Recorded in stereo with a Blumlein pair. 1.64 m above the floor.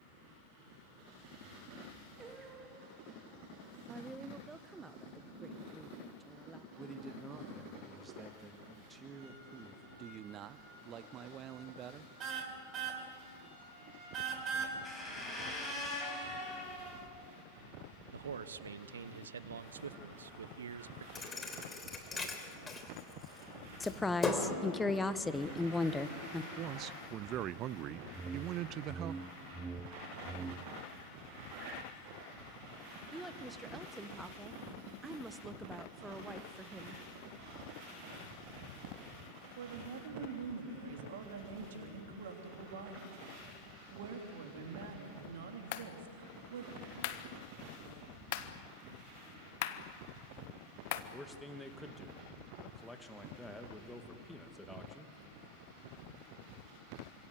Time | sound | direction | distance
2.2 | singing | 20° right | 1.8 m
3.9 | a woman speaking | 15° right | 0.5 m
6.8 | a man speaking | 15° right | 2 m
10.0 | a man speaking | 30° right | 0.8 m
12.2 | a car horn | 35° right | 3.5 m
14.8 | a squeak | 5° left | 9 m
18.1 | a man speaking | 65° right | 0.9 m
21.1 | a thud | 15° left | 3.5 m
23.8 | a woman speaking | 5° left | 1.1 m
26.6 | a man speaking | 35° right | 0.5 m
28.1 | a whoosh | 20° right | 0.8 m
33.1 | a woman speaking | 10° right | 1.3 m
39.6 | a woman speaking | 55° right | 3.5 m
45.7 | a clap | 50° left | 1.4 m
51.1 | a man speaking | straight ahead | 2 m